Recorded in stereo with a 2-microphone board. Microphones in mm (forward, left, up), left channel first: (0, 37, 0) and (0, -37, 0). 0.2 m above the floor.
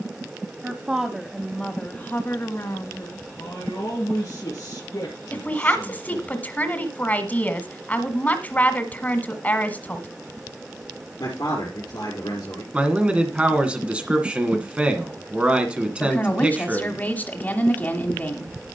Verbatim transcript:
Her father and mother hovered around her. I always suspected. If we had to seek paternity for ideas, I would much rather turn to Aristotle. My father, replied Lorenzo. My limited powers of description would fail were I to attempt Colonel to picture... Colonel Winchester raged again and again in vain.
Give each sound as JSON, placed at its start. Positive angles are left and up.
{"t": 0.6, "sound": "a woman speaking", "side_deg": -20, "distance_m": 1.2}
{"t": 3.4, "sound": "a man speaking", "side_deg": 45, "distance_m": 2.5}
{"t": 5.3, "sound": "a woman speaking", "side_deg": 20, "distance_m": 1.3}
{"t": 11.2, "sound": "a man speaking", "side_deg": 65, "distance_m": 3.5}
{"t": 12.7, "sound": "a man speaking", "side_deg": -15, "distance_m": 2.0}
{"t": 16.0, "sound": "a woman speaking", "side_deg": 25, "distance_m": 1.4}